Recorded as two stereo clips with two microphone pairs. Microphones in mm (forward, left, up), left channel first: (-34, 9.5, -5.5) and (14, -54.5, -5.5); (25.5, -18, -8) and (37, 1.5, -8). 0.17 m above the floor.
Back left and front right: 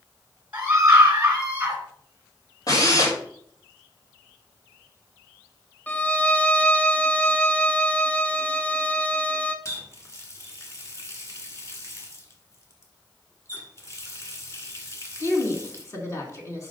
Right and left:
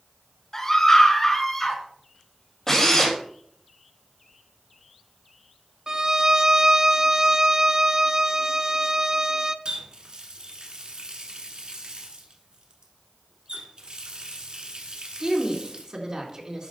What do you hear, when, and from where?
0.5 s a scream: 90° right, 1.2 m
2.7 s a drill: 170° left, 4.5 m
5.9 s a violin: 75° left, 0.5 m
9.7 s a running tap: 85° left, 1.2 m
15.2 s a woman speaking: 95° left, 2 m